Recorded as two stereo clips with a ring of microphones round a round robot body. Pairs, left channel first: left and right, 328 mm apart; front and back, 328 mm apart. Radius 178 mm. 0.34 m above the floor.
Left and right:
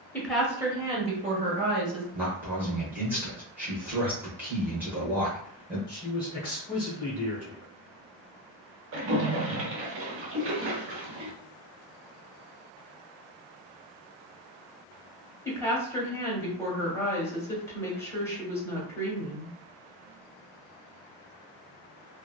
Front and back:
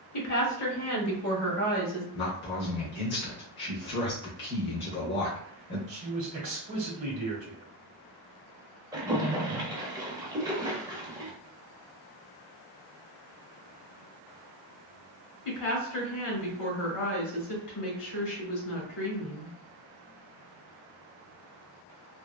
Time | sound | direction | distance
0.1 | a woman speaking | 5° left | 1.2 m
2.1 | a man speaking | 10° right | 1.0 m
5.9 | a man speaking | 150° left | 1.3 m
8.9 | a splash | 105° right | 0.8 m
15.4 | a woman speaking | 10° left | 1.5 m